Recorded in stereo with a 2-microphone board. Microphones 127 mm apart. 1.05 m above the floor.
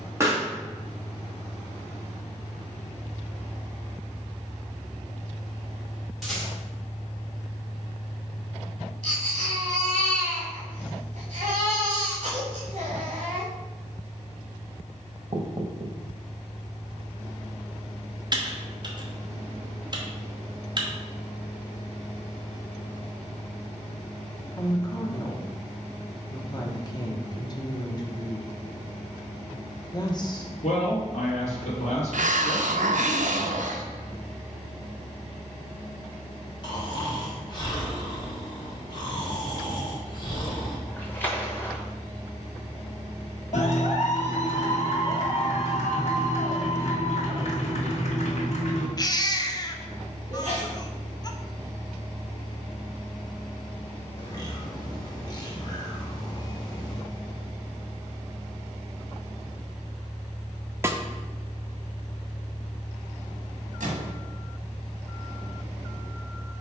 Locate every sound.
0.2 s a pop: 20° right (ahead or behind), 1.6 m
6.2 s a rattle: centre (ahead or behind), 2.5 m
9.0 s a baby crying: 60° right (ahead or behind), 2.5 m
15.3 s knocking: 55° right (ahead or behind), 0.7 m
18.3 s typing on a keyboard: 35° right (ahead or behind), 1.0 m
24.6 s a woman speaking: 30° left (ahead or behind), 1.0 m
30.6 s a man speaking: 60° left (ahead or behind), 1.9 m
32.1 s a hiss: 80° right, 0.6 m
36.6 s snoring: 35° left (ahead or behind), 1.7 m
40.9 s a splash: 15° left (ahead or behind), 1.1 m
43.5 s a clap: 60° left (ahead or behind), 2.0 m
49.0 s a baby crying: 30° left (ahead or behind), 0.5 m
50.3 s a sneeze: 60° right (ahead or behind), 3 m
54.2 s a bird: 30° left (ahead or behind), 1.1 m
60.8 s a snare drum: 20° right (ahead or behind), 0.6 m
63.8 s a microwave: 75° right (ahead or behind), 1.3 m